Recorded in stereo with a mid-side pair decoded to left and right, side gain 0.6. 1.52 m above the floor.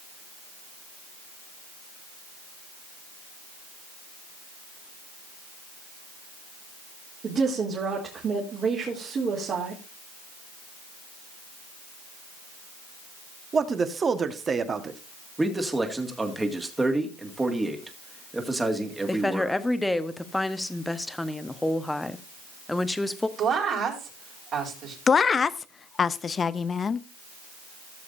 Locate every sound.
7.2 s a woman speaking: 40° right, 3 m
13.5 s a man speaking: 30° right, 1.4 m
15.4 s a man speaking: 15° right, 2.0 m
19.1 s a woman speaking: 10° left, 1.0 m
23.4 s a woman speaking: 55° right, 4.5 m
25.1 s a woman speaking: 30° left, 0.6 m